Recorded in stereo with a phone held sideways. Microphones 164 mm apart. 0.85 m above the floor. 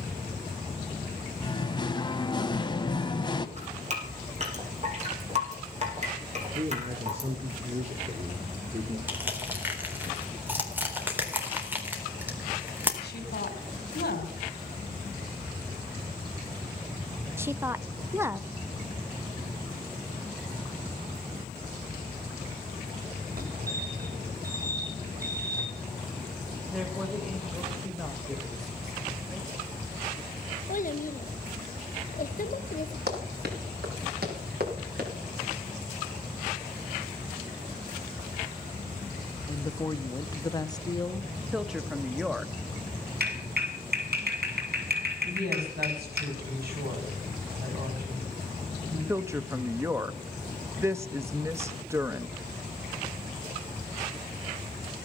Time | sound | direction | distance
1.4 | singing | 30° left (ahead or behind) | 1.0 m
3.6 | dripping | 45° right (ahead or behind) | 6 m
6.4 | a man speaking | 40° right (ahead or behind) | 2.5 m
9.1 | crushing | 10° right (ahead or behind) | 4 m
13.0 | a woman speaking | 80° left | 3 m
17.4 | a woman speaking | 15° right (ahead or behind) | 0.5 m
23.4 | a fire alarm | 65° right (ahead or behind) | 6 m
26.7 | a man speaking | centre (ahead or behind) | 3.5 m
30.7 | a child speaking | 55° left (ahead or behind) | 1.1 m
33.1 | running footsteps | 80° right | 6.5 m
39.5 | a woman speaking | 25° left (ahead or behind) | 0.8 m
41.5 | a woman speaking | 5° right (ahead or behind) | 0.8 m
43.2 | a clap | 70° right (ahead or behind) | 8 m
45.2 | a woman speaking | 75° right (ahead or behind) | 7.5 m
49.1 | a woman speaking | 15° right (ahead or behind) | 0.9 m